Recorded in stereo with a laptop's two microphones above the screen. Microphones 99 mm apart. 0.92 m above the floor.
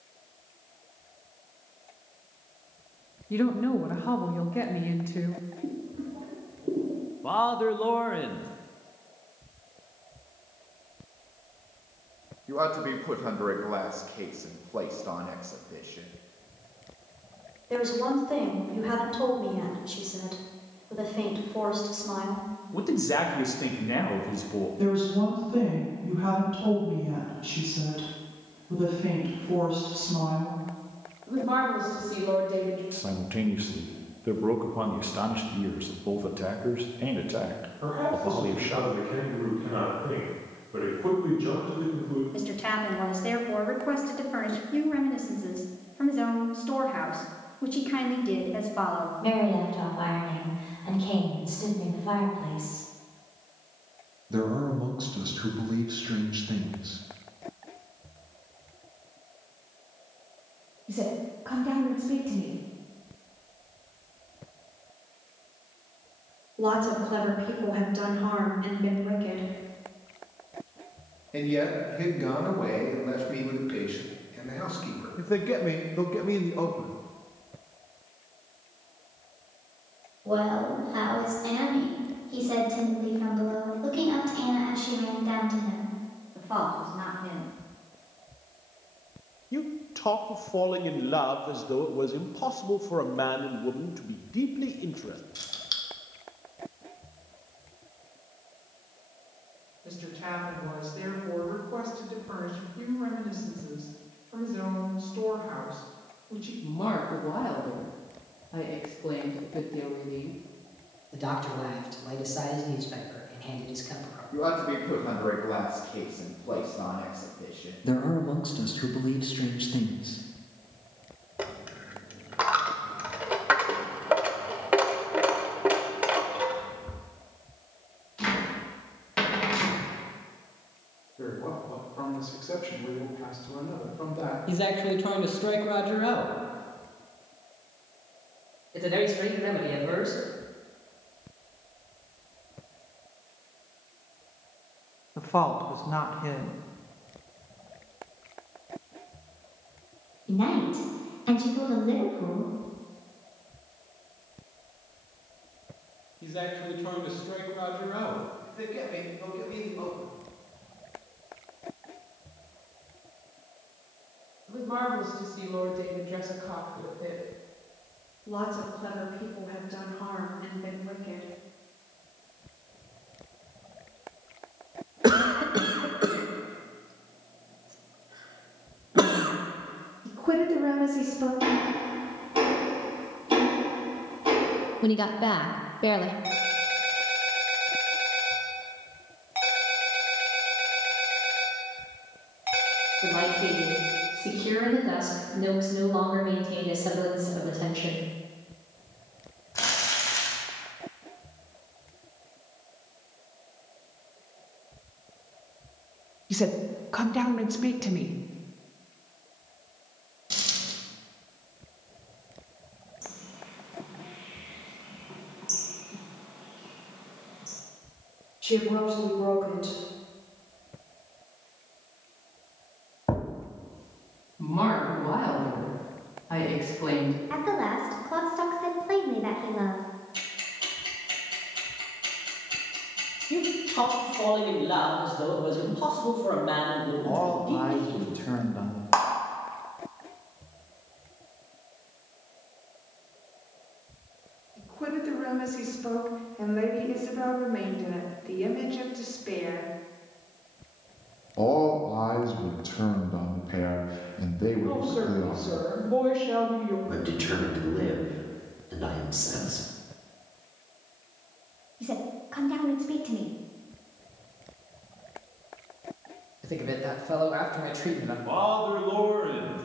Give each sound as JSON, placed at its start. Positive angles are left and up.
{"t": 3.3, "sound": "a woman speaking", "side_deg": 25, "distance_m": 0.8}
{"t": 5.6, "sound": "boiling", "side_deg": -70, "distance_m": 1.1}
{"t": 7.2, "sound": "a man speaking", "side_deg": 15, "distance_m": 0.6}
{"t": 12.5, "sound": "a man speaking", "side_deg": -30, "distance_m": 0.9}
{"t": 17.7, "sound": "a woman speaking", "side_deg": -10, "distance_m": 3.0}
{"t": 22.7, "sound": "a man speaking", "side_deg": 35, "distance_m": 1.0}
{"t": 24.8, "sound": "a woman speaking", "side_deg": -80, "distance_m": 3.0}
{"t": 31.3, "sound": "a woman speaking", "side_deg": -55, "distance_m": 1.5}
{"t": 32.9, "sound": "a man speaking", "side_deg": -20, "distance_m": 0.9}
{"t": 37.8, "sound": "a man speaking", "side_deg": -70, "distance_m": 2.0}
{"t": 42.3, "sound": "a woman speaking", "side_deg": 15, "distance_m": 1.6}
{"t": 49.2, "sound": "a woman speaking", "side_deg": 65, "distance_m": 3.5}
{"t": 54.3, "sound": "a man speaking", "side_deg": -50, "distance_m": 1.0}
{"t": 60.9, "sound": "a woman speaking", "side_deg": -20, "distance_m": 1.4}
{"t": 66.6, "sound": "a woman speaking", "side_deg": -75, "distance_m": 2.5}
{"t": 71.3, "sound": "a man speaking", "side_deg": 10, "distance_m": 1.3}
{"t": 75.2, "sound": "a man speaking", "side_deg": 25, "distance_m": 0.7}
{"t": 80.2, "sound": "a woman speaking", "side_deg": -45, "distance_m": 4.0}
{"t": 86.3, "sound": "a woman speaking", "side_deg": -20, "distance_m": 1.3}
{"t": 89.5, "sound": "a man speaking", "side_deg": 35, "distance_m": 0.6}
{"t": 95.3, "sound": "keys jangling", "side_deg": 40, "distance_m": 0.9}
{"t": 99.8, "sound": "a woman speaking", "side_deg": -65, "distance_m": 3.5}
{"t": 106.6, "sound": "a woman speaking", "side_deg": 50, "distance_m": 0.7}
{"t": 111.1, "sound": "a man speaking", "side_deg": 0, "distance_m": 1.8}
{"t": 114.3, "sound": "a man speaking", "side_deg": 65, "distance_m": 1.2}
{"t": 117.8, "sound": "a man speaking", "side_deg": 60, "distance_m": 0.8}
{"t": 121.4, "sound": "a dropped coin", "side_deg": -15, "distance_m": 0.7}
{"t": 128.2, "sound": "a cupboard door", "side_deg": 10, "distance_m": 1.3}
{"t": 131.2, "sound": "a man speaking", "side_deg": 40, "distance_m": 2.5}
{"t": 134.5, "sound": "a man speaking", "side_deg": 75, "distance_m": 0.9}
{"t": 138.7, "sound": "a man speaking", "side_deg": -45, "distance_m": 2.5}
{"t": 145.2, "sound": "a woman speaking", "side_deg": 25, "distance_m": 0.7}
{"t": 150.3, "sound": "a woman speaking", "side_deg": 65, "distance_m": 2.5}
{"t": 156.2, "sound": "a man speaking", "side_deg": 55, "distance_m": 1.7}
{"t": 158.4, "sound": "a man speaking", "side_deg": 20, "distance_m": 3.0}
{"t": 164.5, "sound": "a woman speaking", "side_deg": -45, "distance_m": 3.5}
{"t": 168.3, "sound": "a woman speaking", "side_deg": 40, "distance_m": 1.6}
{"t": 175.0, "sound": "a cough", "side_deg": -45, "distance_m": 0.8}
{"t": 180.1, "sound": "a woman speaking", "side_deg": -45, "distance_m": 1.3}
{"t": 181.4, "sound": "ticking", "side_deg": -65, "distance_m": 2.0}
{"t": 184.8, "sound": "a woman speaking", "side_deg": 50, "distance_m": 0.5}
{"t": 186.2, "sound": "a ringtone", "side_deg": -20, "distance_m": 1.7}
{"t": 193.0, "sound": "a woman speaking", "side_deg": -55, "distance_m": 1.5}
{"t": 199.6, "sound": "crumpling", "side_deg": 35, "distance_m": 2.5}
{"t": 206.3, "sound": "a woman speaking", "side_deg": 0, "distance_m": 0.9}
{"t": 210.3, "sound": "a dropped coin", "side_deg": -55, "distance_m": 1.0}
{"t": 213.0, "sound": "a bird", "side_deg": -10, "distance_m": 2.5}
{"t": 218.4, "sound": "a woman speaking", "side_deg": 85, "distance_m": 2.5}
{"t": 223.1, "sound": "a thud", "side_deg": 55, "distance_m": 1.3}
{"t": 224.4, "sound": "a woman speaking", "side_deg": 30, "distance_m": 4.0}
{"t": 227.3, "sound": "a woman speaking", "side_deg": -10, "distance_m": 1.1}
{"t": 230.1, "sound": "ticking", "side_deg": -55, "distance_m": 2.5}
{"t": 233.3, "sound": "a man speaking", "side_deg": 55, "distance_m": 2.5}
{"t": 237.0, "sound": "a man speaking", "side_deg": 15, "distance_m": 0.8}
{"t": 238.9, "sound": "a clap", "side_deg": 25, "distance_m": 1.8}
{"t": 244.6, "sound": "a woman speaking", "side_deg": 0, "distance_m": 2.5}
{"t": 251.4, "sound": "a man speaking", "side_deg": 45, "distance_m": 1.1}
{"t": 254.6, "sound": "a woman speaking", "side_deg": -10, "distance_m": 3.0}
{"t": 256.9, "sound": "a man speaking", "side_deg": -20, "distance_m": 3.5}
{"t": 261.8, "sound": "a woman speaking", "side_deg": -15, "distance_m": 1.8}
{"t": 266.4, "sound": "a man speaking", "side_deg": -35, "distance_m": 1.1}
{"t": 268.2, "sound": "a man speaking", "side_deg": -70, "distance_m": 1.3}